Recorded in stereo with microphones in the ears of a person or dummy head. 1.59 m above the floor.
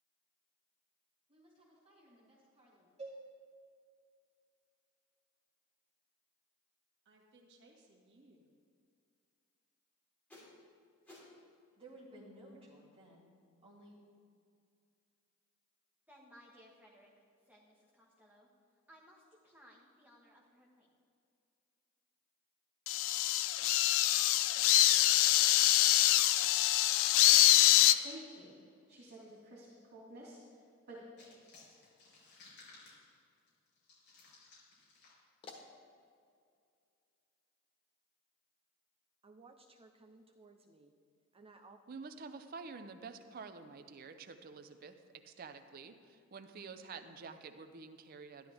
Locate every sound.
1.3 s a woman speaking: 35° right (ahead or behind), 4.5 m
3.0 s a cowbell: 40° right (ahead or behind), 3 m
7.0 s a woman speaking: 60° right (ahead or behind), 2.0 m
10.3 s a whoosh: 5° left (ahead or behind), 4 m
11.8 s a woman speaking: 30° right (ahead or behind), 2.5 m
16.1 s a woman speaking: 10° right (ahead or behind), 1.6 m
22.9 s a drill: 75° left (ahead or behind), 0.5 m
28.0 s a woman speaking: 60° right (ahead or behind), 2.5 m
31.2 s tearing paper: 50° left (ahead or behind), 5 m
35.4 s a pop: 40° left (ahead or behind), 1.4 m
39.2 s a woman speaking: 35° right (ahead or behind), 0.7 m
41.9 s a woman speaking: 45° right (ahead or behind), 0.7 m